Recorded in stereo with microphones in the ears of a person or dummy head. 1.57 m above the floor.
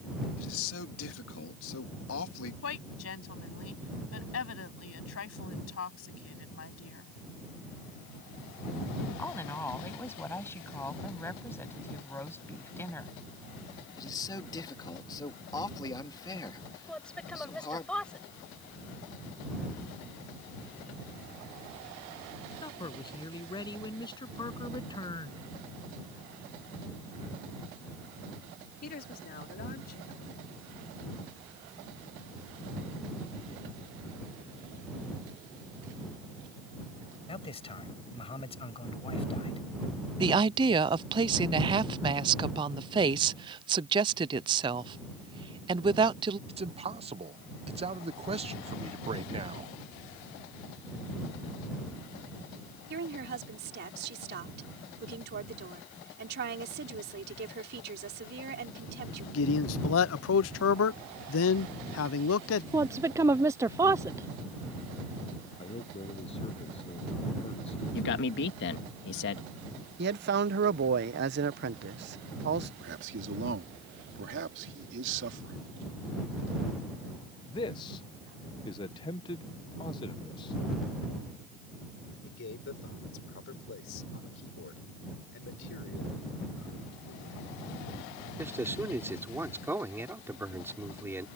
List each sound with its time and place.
0.4 s a man speaking: 85° left
2.6 s a woman speaking: 80° left
9.2 s a woman speaking: 10° left (ahead or behind)
14.0 s a man speaking: 25° left (ahead or behind)
16.9 s a woman speaking: 5° left (ahead or behind)
22.6 s a man speaking: 20° left (ahead or behind)
28.8 s a woman speaking: 45° left (ahead or behind)
37.3 s a man speaking: 25° left (ahead or behind)
40.2 s a woman speaking: 30° right (ahead or behind)
46.5 s a man speaking: 30° right (ahead or behind)
52.9 s a woman speaking: 65° right (ahead or behind)
59.3 s a man speaking: 80° left
62.7 s a woman speaking: 15° right (ahead or behind)
65.6 s a man speaking: 30° left (ahead or behind)
67.9 s a man speaking: 75° left (ahead or behind)
70.0 s a man speaking: 55° right (ahead or behind)
72.8 s a man speaking: 75° right (ahead or behind)
77.5 s a man speaking: 30° left (ahead or behind)
82.2 s a man speaking: 75° left (ahead or behind)
88.4 s a man speaking: 15° right (ahead or behind)